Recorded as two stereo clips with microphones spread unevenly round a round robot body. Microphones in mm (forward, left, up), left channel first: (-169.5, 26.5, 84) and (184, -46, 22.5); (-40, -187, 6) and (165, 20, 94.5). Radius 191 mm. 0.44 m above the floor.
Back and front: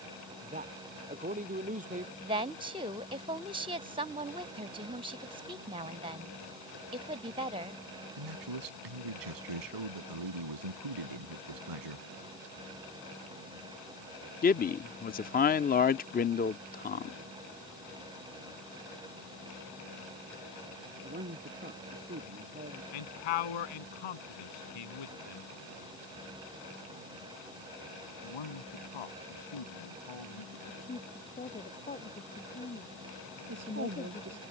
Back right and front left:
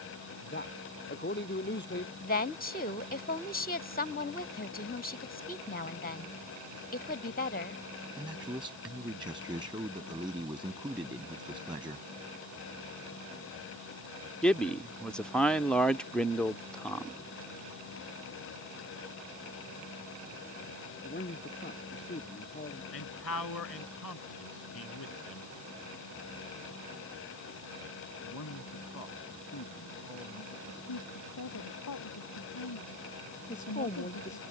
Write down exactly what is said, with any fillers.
That, according to a newspaper. Then, too, if only she had someone with her to whom she could speak now and then. It would be better. The naturalist's angry gesture showed that the lady was included in his displeasure. Gibby was a fine, large, brindled Tom. And power and confidence came with them. One with the cross was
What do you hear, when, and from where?
0.4 s a man speaking: 80° right
2.2 s a woman speaking: 85° right
8.2 s a man speaking: 35° right
14.4 s a man speaking: 140° right
21.0 s a man speaking: 80° right
22.9 s a man speaking: straight behind
28.2 s a man speaking: straight behind
30.7 s a woman speaking: 120° right
33.5 s a woman speaking: 70° right